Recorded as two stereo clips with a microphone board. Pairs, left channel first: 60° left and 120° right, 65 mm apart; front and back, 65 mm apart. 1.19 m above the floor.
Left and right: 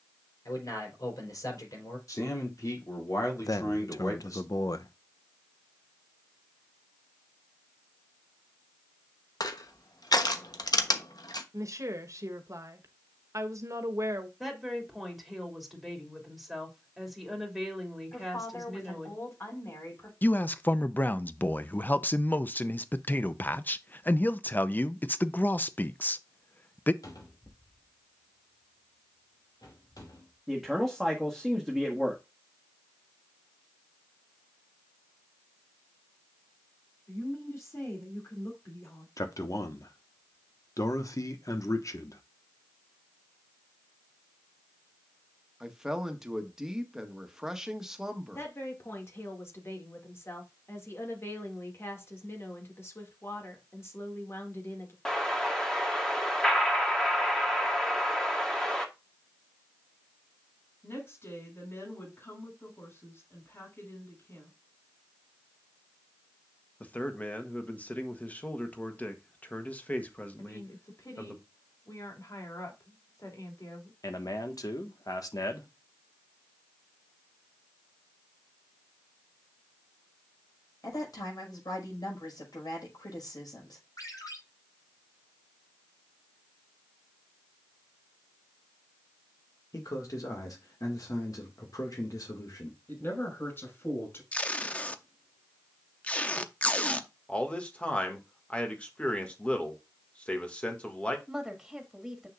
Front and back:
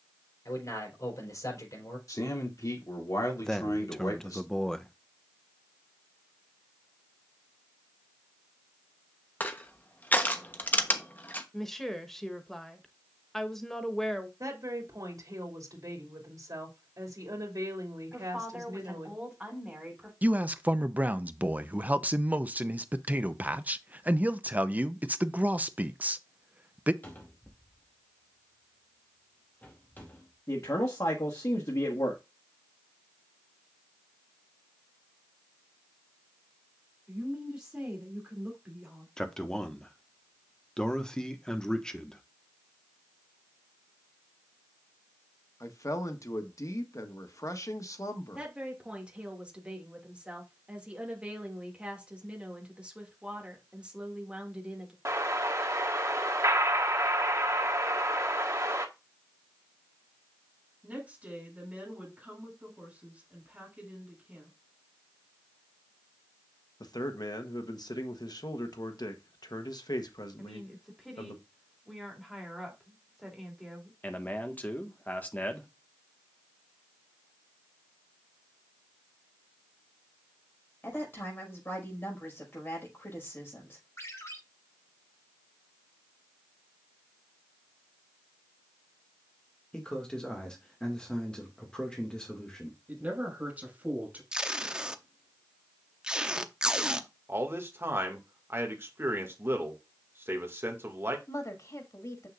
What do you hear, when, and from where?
0.5 s a man speaking: 35° left, 4.5 m
2.1 s a man speaking: 30° left, 3 m
3.4 s a man speaking: 80° left, 0.7 m
9.4 s crushing: 60° left, 1.0 m
11.5 s a woman speaking: 85° right, 1.1 m
14.4 s a woman speaking: 150° left, 2.5 m
18.1 s a woman speaking: 100° left, 4.5 m
20.2 s a man speaking: 115° left, 0.7 m
27.0 s a cupboard door: 60° left, 2.5 m
30.5 s a man speaking: 25° right, 1.4 m
37.1 s a woman speaking: 100° left, 2.5 m
39.2 s a man speaking: 75° left, 1.3 m
45.6 s a man speaking: 40° right, 1.2 m
48.4 s a woman speaking: 105° left, 2 m
55.0 s an explosion: 135° left, 1.8 m
60.8 s a woman speaking: 110° left, 5.5 m
66.8 s a man speaking: 5° right, 1.3 m
70.4 s a woman speaking: 90° left, 3 m
74.0 s a man speaking: 60° left, 1.4 m
80.8 s a woman speaking: 55° left, 5.5 m
84.0 s a ringtone: 40° left, 5 m
89.7 s a man speaking: 75° left, 1.9 m
92.9 s a man speaking: 110° left, 5.5 m
94.3 s tape being pulled: 110° left, 0.7 m
97.3 s a man speaking: 130° left, 1.9 m
101.3 s a woman speaking: 35° right, 2.0 m